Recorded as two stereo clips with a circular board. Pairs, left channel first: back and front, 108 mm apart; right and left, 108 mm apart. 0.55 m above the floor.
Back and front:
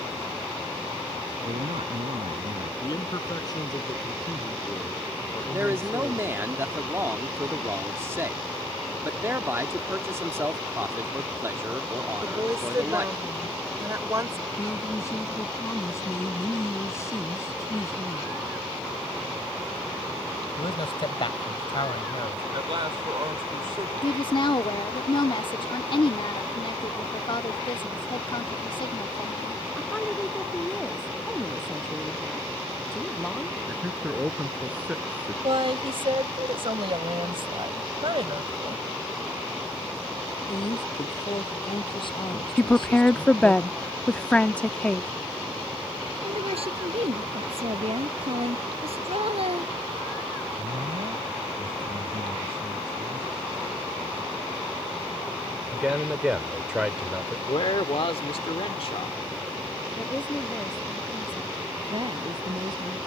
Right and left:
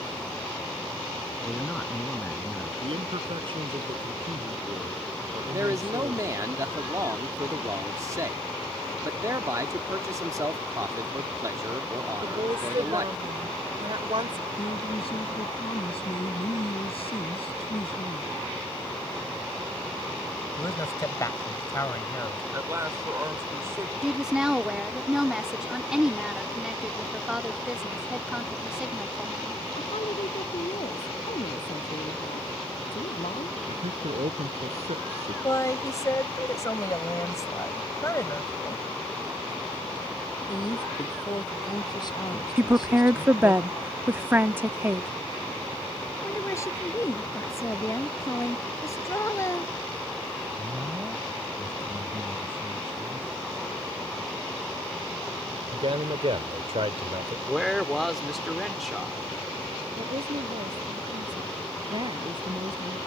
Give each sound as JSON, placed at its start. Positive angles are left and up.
{"t": 1.4, "sound": "a man speaking", "azimuth_deg": -10}
{"t": 2.8, "sound": "a man speaking", "azimuth_deg": 130}
{"t": 5.5, "sound": "a man speaking", "azimuth_deg": 55}
{"t": 12.2, "sound": "a woman speaking", "azimuth_deg": 60}
{"t": 14.6, "sound": "a woman speaking", "azimuth_deg": -115}
{"t": 20.6, "sound": "a man speaking", "azimuth_deg": -150}
{"t": 22.5, "sound": "a man speaking", "azimuth_deg": 30}
{"t": 24.0, "sound": "a woman speaking", "azimuth_deg": 170}
{"t": 29.8, "sound": "a woman speaking", "azimuth_deg": -95}
{"t": 33.7, "sound": "a man speaking", "azimuth_deg": 75}
{"t": 35.4, "sound": "a woman speaking", "azimuth_deg": -30}
{"t": 40.5, "sound": "a man speaking", "azimuth_deg": -140}
{"t": 42.6, "sound": "a woman speaking", "azimuth_deg": 120}
{"t": 46.2, "sound": "a woman speaking", "azimuth_deg": -25}
{"t": 50.6, "sound": "a man speaking", "azimuth_deg": 25}
{"t": 55.7, "sound": "a man speaking", "azimuth_deg": 80}
{"t": 57.5, "sound": "a man speaking", "azimuth_deg": 180}
{"t": 60.0, "sound": "a woman speaking", "azimuth_deg": 110}
{"t": 61.9, "sound": "a woman speaking", "azimuth_deg": 45}